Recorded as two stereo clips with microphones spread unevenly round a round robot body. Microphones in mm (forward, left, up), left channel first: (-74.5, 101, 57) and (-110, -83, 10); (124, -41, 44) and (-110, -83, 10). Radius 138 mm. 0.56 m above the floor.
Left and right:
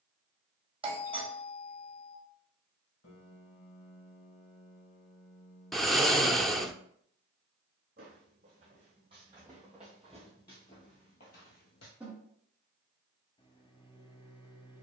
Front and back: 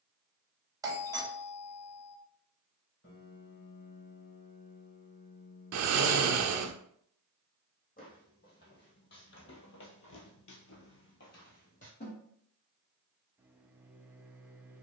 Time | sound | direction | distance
0.8 | a doorbell | 115° right | 1.3 m
3.0 | a piano | 60° left | 1.3 m
5.7 | snoring | 170° left | 0.5 m
8.0 | footsteps | 40° right | 1.7 m
12.0 | a snare drum | 30° right | 1.3 m
13.4 | a microwave | 145° left | 0.8 m